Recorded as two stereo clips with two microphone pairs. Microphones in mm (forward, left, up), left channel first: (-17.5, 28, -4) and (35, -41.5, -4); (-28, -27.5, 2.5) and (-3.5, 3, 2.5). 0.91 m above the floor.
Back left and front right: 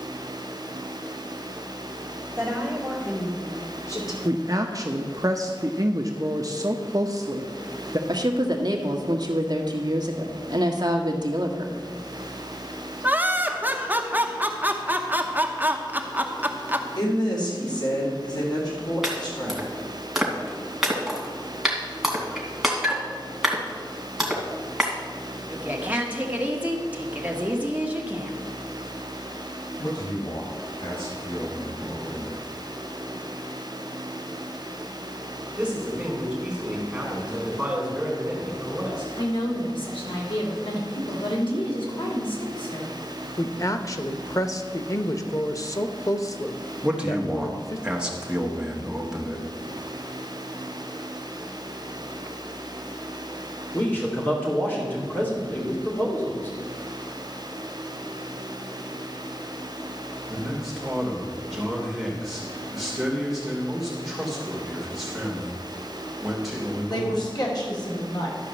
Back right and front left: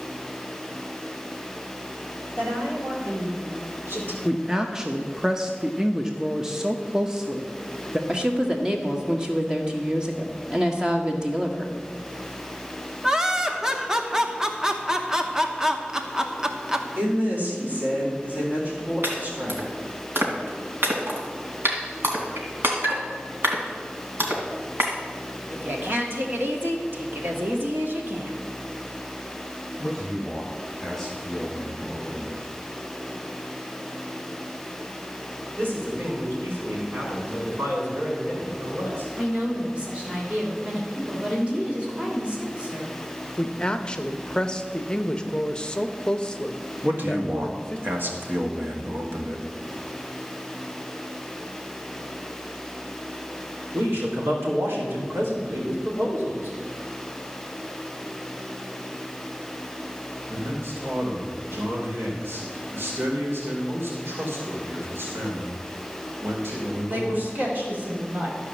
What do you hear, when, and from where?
2.4 s a woman speaking: 35° left, 4 m; by 4.2 s 85° left, 2.5 m
4.2 s a woman speaking: 20° right, 0.8 m
8.1 s a woman speaking: 20° right, 1.4 m
13.0 s laughter: 10° right, 0.9 m
17.0 s a woman speaking: 95° left, 3.5 m
19.0 s chopping: 35° left, 2.5 m
25.5 s a woman speaking: 20° left, 1.7 m
29.8 s a man speaking: 135° left, 5 m
35.6 s a man speaking: 30° left, 4 m
39.2 s a woman speaking: 115° left, 3 m
43.4 s a woman speaking: 170° left, 0.8 m
46.8 s a man speaking: 25° left, 1.7 m
53.7 s a man speaking: 55° left, 3 m
60.3 s a man speaking: 35° left, 2.5 m
66.9 s a man speaking: 90° left, 3 m